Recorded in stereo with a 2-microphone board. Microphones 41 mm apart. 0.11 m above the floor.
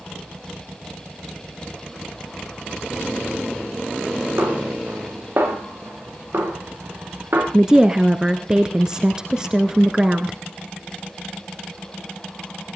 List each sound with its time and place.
4.4 s a snare drum: 55° right (ahead or behind), 6.5 m
7.5 s a woman speaking: 15° right (ahead or behind), 1.3 m